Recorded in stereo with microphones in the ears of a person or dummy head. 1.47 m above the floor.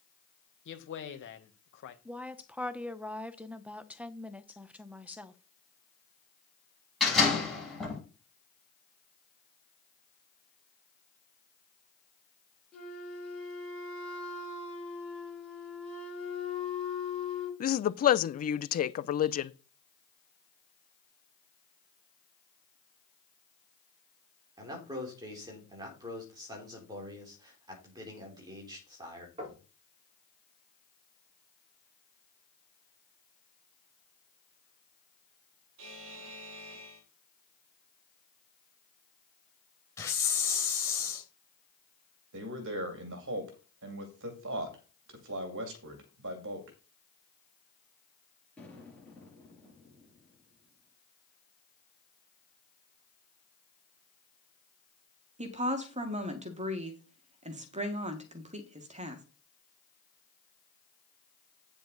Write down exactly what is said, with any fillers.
Give way, then, cried... Wyatt's party arrived in about ten minutes after myself. This is the pleasant view to take of religion. And up rose Jason, and up rose the sons of Boreas at the bidding of the aged sire. They were there in the hope and with the thought to fly westward by boat. He paused for a moment to breathe and sprang on to complete his task.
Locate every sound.
0.7 s a man speaking: 65° left (ahead or behind), 1.3 m
2.0 s a woman speaking: 5° right (ahead or behind), 0.7 m
7.0 s a door slam: centre (ahead or behind), 7.5 m
12.7 s a flute: 5° left (ahead or behind), 7.5 m
17.6 s a woman speaking: 45° left (ahead or behind), 0.5 m
24.6 s a man speaking: 20° right (ahead or behind), 3.5 m
29.4 s knocking: 30° right (ahead or behind), 4.5 m
35.8 s a buzzer: 80° right, 4 m
40.0 s a hiss: 15° left (ahead or behind), 2.5 m
42.3 s a man speaking: 65° right (ahead or behind), 2.5 m
48.6 s an explosion: 10° left (ahead or behind), 7 m
55.4 s a woman speaking: 35° right (ahead or behind), 1.5 m